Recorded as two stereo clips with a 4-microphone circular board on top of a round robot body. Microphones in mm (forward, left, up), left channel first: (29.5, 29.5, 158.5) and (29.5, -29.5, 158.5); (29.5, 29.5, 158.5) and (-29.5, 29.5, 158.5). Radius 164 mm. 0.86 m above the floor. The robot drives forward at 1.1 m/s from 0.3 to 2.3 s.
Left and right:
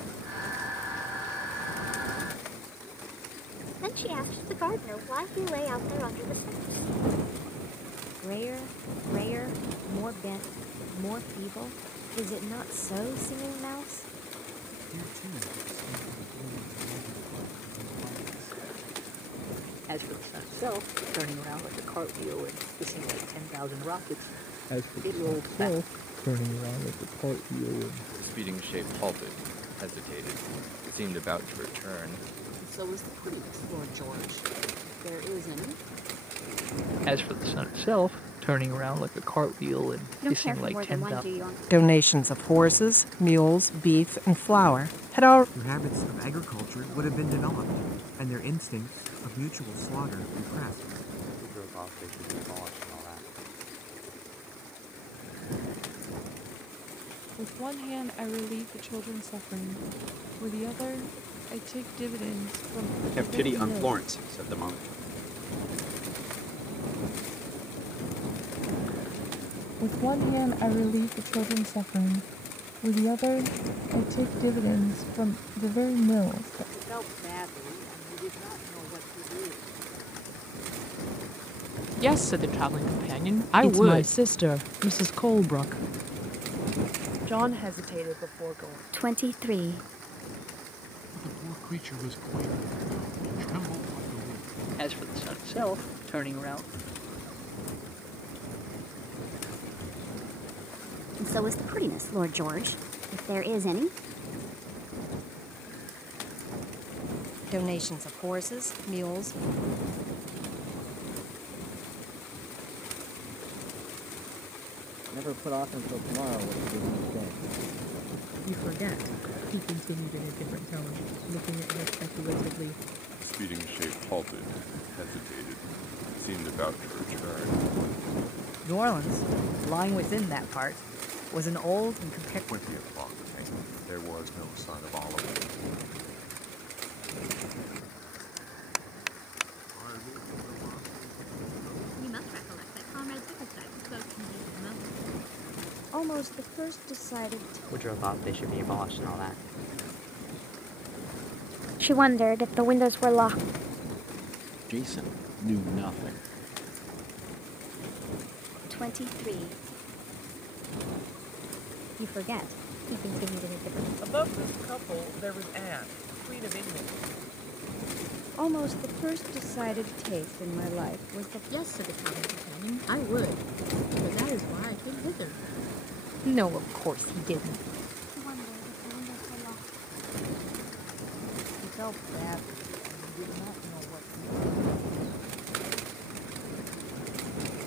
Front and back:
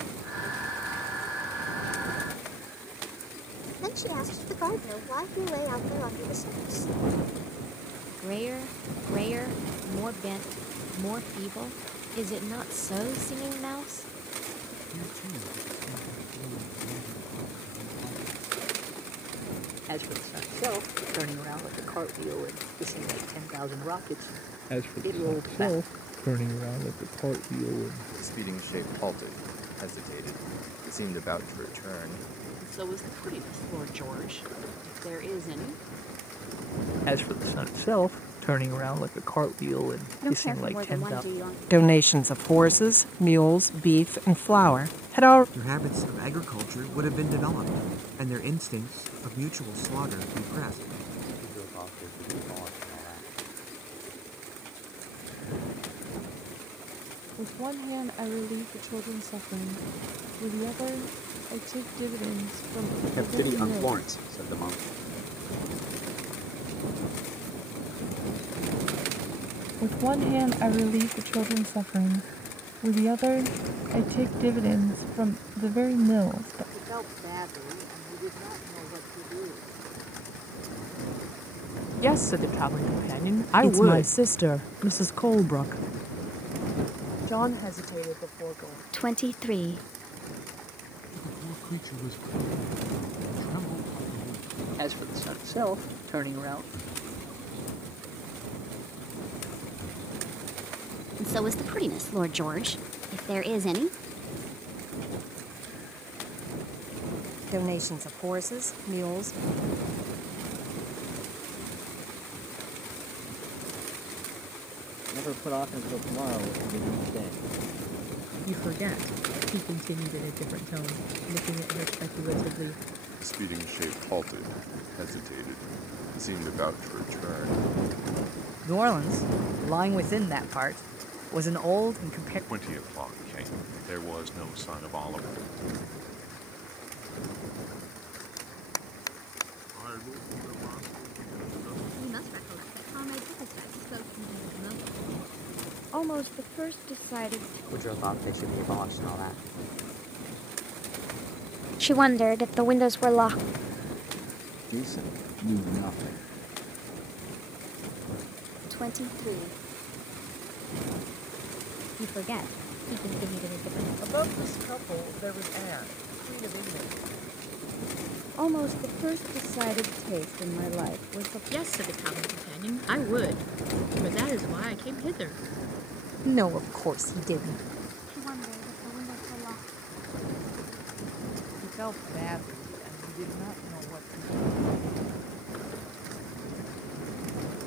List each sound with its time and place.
3.8 s a woman speaking: 25° left
8.2 s a woman speaking: 100° left
14.9 s a man speaking: 45° right
19.9 s a man speaking: 135° right
24.7 s a man speaking: 65° left
28.2 s a man speaking: 30° right
32.6 s a woman speaking: 100° right
37.1 s a man speaking: 30° right
40.2 s a woman speaking: 30° right
41.7 s a woman speaking: 45° left
45.5 s a man speaking: 140° left
51.4 s a man speaking: straight ahead
57.4 s a woman speaking: 175° left
63.2 s a man speaking: 10° left
69.8 s a woman speaking: 125° left
76.7 s a woman speaking: 160° left
82.0 s a woman speaking: straight ahead
83.6 s a woman speaking: 25° left
87.3 s a woman speaking: 30° right
88.9 s a woman speaking: 60° right
91.2 s a man speaking: straight ahead
94.8 s a man speaking: 165° left
96.7 s a cupboard door: 45° left
101.2 s a woman speaking: 95° right
107.5 s a woman speaking: 170° left
115.1 s a man speaking: 90° right
118.5 s a woman speaking: 135° left
123.2 s a man speaking: 145° left
128.7 s a man speaking: 135° left
132.5 s a man speaking: 85° left
138.4 s a clap: 10° right
139.7 s a man speaking: 110° left
142.0 s a woman speaking: 165° left
145.9 s a woman speaking: 65° left
147.7 s a man speaking: 20° left
151.8 s a woman speaking: 90° right
154.7 s a man speaking: 5° right
158.7 s a woman speaking: 170° left
162.0 s a woman speaking: 50° right
164.0 s a woman speaking: 25° left
168.4 s a woman speaking: 175° right
171.5 s a woman speaking: 90° left
176.2 s a woman speaking: 155° right
178.1 s a woman speaking: 100° left
181.6 s a woman speaking: 75° left